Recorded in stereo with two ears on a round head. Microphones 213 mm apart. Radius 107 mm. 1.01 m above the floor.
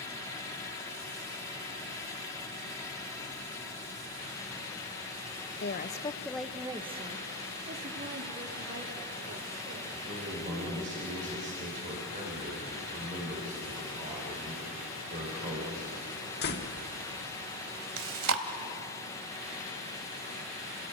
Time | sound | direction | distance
5.6 | a woman speaking | 45° left (ahead or behind) | 0.9 m
9.9 | a man speaking | 35° right (ahead or behind) | 4.5 m
16.4 | a door slam | 45° left (ahead or behind) | 1.5 m
18.0 | chewing | 60° right (ahead or behind) | 1.5 m